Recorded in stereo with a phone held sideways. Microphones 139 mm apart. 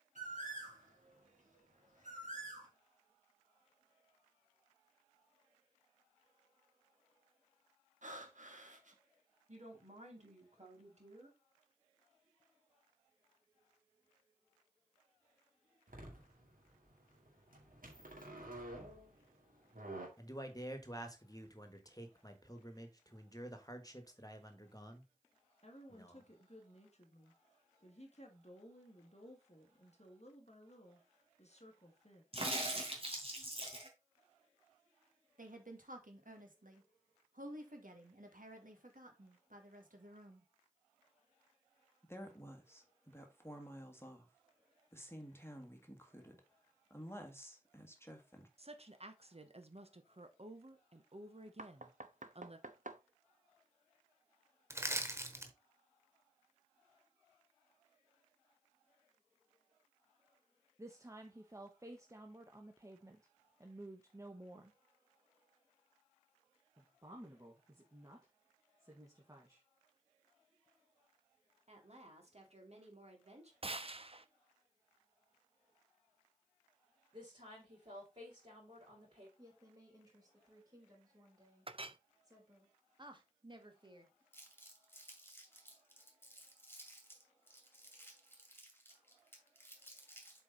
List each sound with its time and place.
0.1 s a bird: 60° right (ahead or behind), 2.5 m
8.0 s breathing: 65° right (ahead or behind), 1.4 m
9.5 s a woman speaking: 55° right (ahead or behind), 4.5 m
15.9 s a door slam: 85° right, 2 m
20.2 s a man speaking: 25° left (ahead or behind), 1.5 m
25.6 s a woman speaking: 50° left (ahead or behind), 1.8 m
32.3 s a crack: 45° right (ahead or behind), 2 m
35.4 s a woman speaking: 75° right (ahead or behind), 2.0 m
42.0 s a woman speaking: 20° left (ahead or behind), 1.8 m
48.6 s a woman speaking: 45° right (ahead or behind), 0.9 m
51.6 s knocking: 65° right (ahead or behind), 0.7 m
54.7 s crushing: 20° right (ahead or behind), 1.1 m
60.8 s a woman speaking: 20° right (ahead or behind), 0.7 m
66.8 s a woman speaking: 25° right (ahead or behind), 1.8 m
71.7 s a woman speaking: 50° right (ahead or behind), 2.5 m
73.6 s a gunshot: 45° right (ahead or behind), 0.6 m
77.1 s a woman speaking: 40° right (ahead or behind), 4 m
79.4 s a woman speaking: 30° right (ahead or behind), 3.5 m
81.7 s a clink: 40° right (ahead or behind), 0.5 m
83.0 s a woman speaking: 35° right (ahead or behind), 1.7 m
84.3 s crumpling: 15° left (ahead or behind), 2 m